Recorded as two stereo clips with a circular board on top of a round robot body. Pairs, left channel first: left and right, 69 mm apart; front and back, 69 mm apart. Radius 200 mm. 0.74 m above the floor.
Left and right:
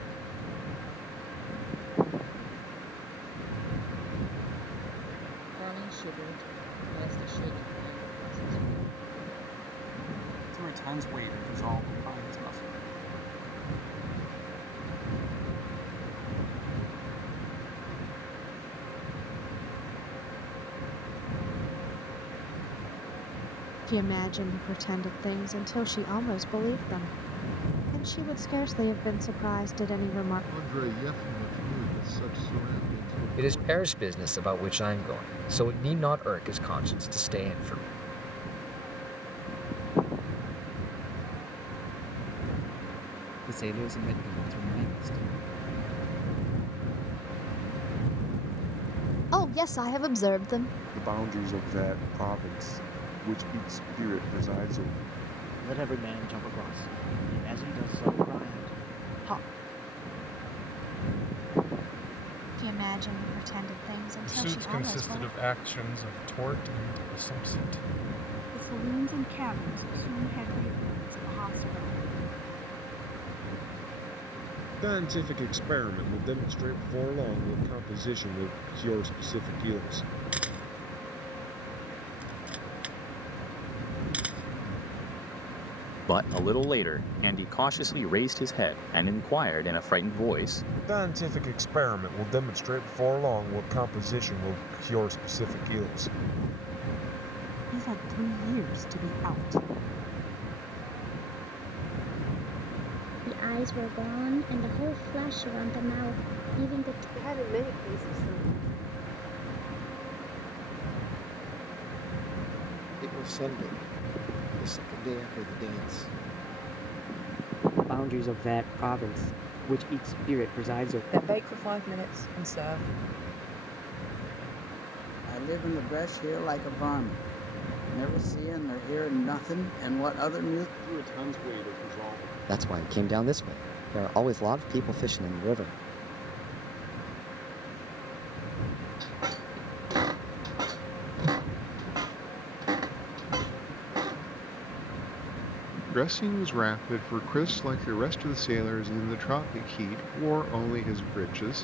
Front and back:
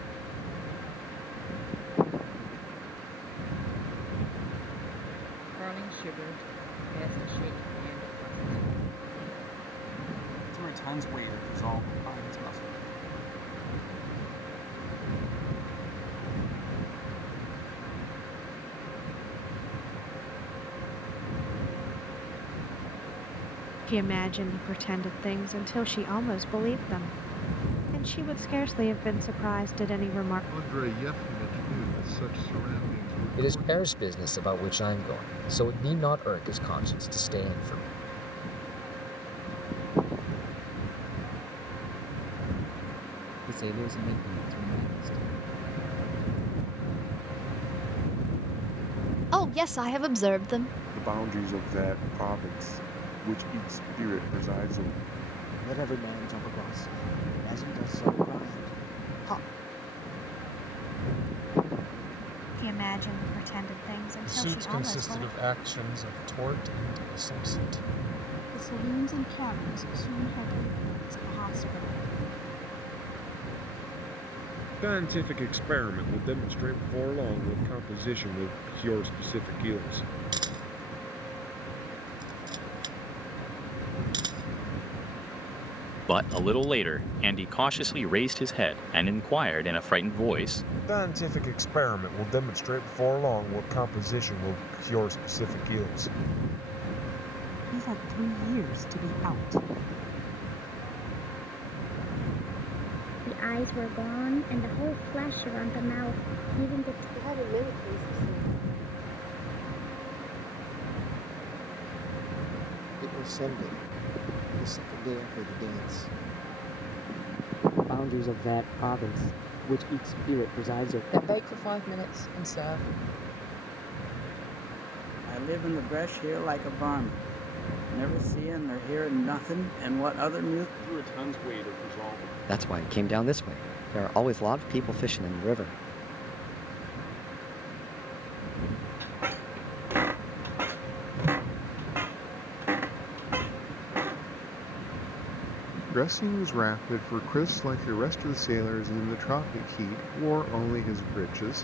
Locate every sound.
5.5 s a woman speaking: 110° right
10.5 s a man speaking: 45° right
23.9 s a woman speaking: 70° left
30.5 s a man speaking: 105° right
33.4 s a man speaking: 15° right
43.5 s a man speaking: straight behind
49.3 s a woman speaking: 95° left
51.0 s a man speaking: 130° right
55.6 s a man speaking: 20° right
62.6 s a woman speaking: 60° right
64.2 s a man speaking: 160° left
68.5 s a woman speaking: 20° right
74.8 s a man speaking: 115° right
80.3 s a camera shutter: 165° right
86.1 s a man speaking: 80° left
90.9 s a man speaking: 45° right
97.7 s a woman speaking: 130° right
103.3 s a woman speaking: 65° right
107.2 s a woman speaking: 175° right
113.0 s a man speaking: 170° right
117.8 s a man speaking: 10° left
121.1 s a woman speaking: 35° right
125.3 s a man speaking: 125° left
130.8 s a man speaking: 75° right
132.5 s a man speaking: 75° right
139.0 s a squeak: 120° right
145.9 s a man speaking: 20° left